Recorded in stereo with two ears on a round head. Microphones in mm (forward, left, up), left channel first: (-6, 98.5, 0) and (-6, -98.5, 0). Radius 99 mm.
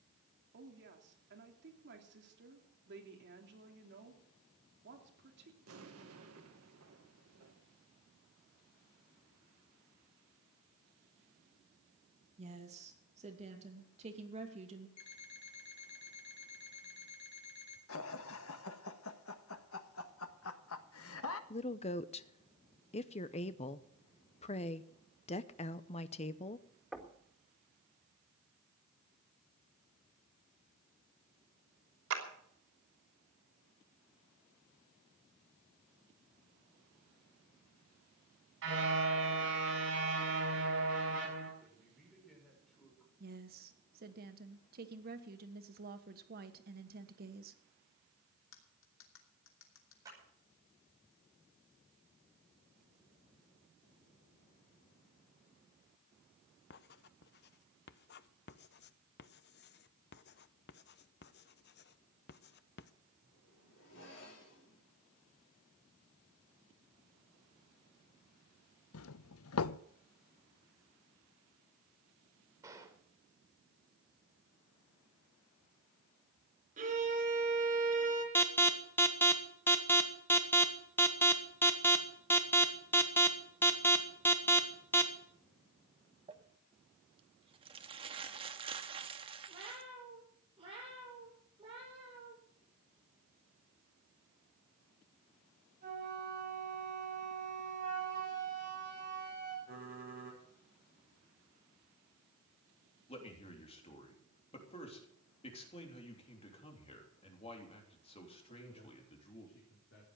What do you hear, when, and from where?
0.5 s a woman speaking: 55° right (ahead or behind), 3 m
5.7 s an explosion: 75° right (ahead or behind), 2 m
12.4 s a woman speaking: 30° right (ahead or behind), 2.5 m
15.0 s an alarm clock: 70° left (ahead or behind), 4 m
17.9 s laughter: 70° left (ahead or behind), 1.5 m
21.5 s a woman speaking: 30° left (ahead or behind), 0.6 m
26.9 s knocking: centre (ahead or behind), 1.8 m
32.1 s a clap: 75° right (ahead or behind), 3 m
38.6 s a car horn: 60° right (ahead or behind), 7.5 m
41.6 s a man speaking: centre (ahead or behind), 7 m
43.2 s a woman speaking: 45° right (ahead or behind), 1.4 m
48.5 s cutlery clinking: 60° left (ahead or behind), 3 m
50.0 s a clap: 15° right (ahead or behind), 9.5 m
56.7 s writing: 50° left (ahead or behind), 0.6 m
63.2 s a zipper: 65° left (ahead or behind), 4 m
68.9 s a doorbell: 70° left (ahead or behind), 0.5 m
72.6 s a gunshot: 15° right (ahead or behind), 2.0 m
76.8 s a violin: 35° right (ahead or behind), 3.5 m
78.3 s an alarm: 10° left (ahead or behind), 1.4 m
86.3 s crumpling: 25° right (ahead or behind), 1.2 m
89.5 s a cat meowing: 25° right (ahead or behind), 9 m
95.8 s a flute: 40° right (ahead or behind), 7 m
99.7 s typing on a keyboard: 45° right (ahead or behind), 6.5 m
103.1 s a man speaking: 30° left (ahead or behind), 3 m
108.5 s a man speaking: 60° left (ahead or behind), 4.5 m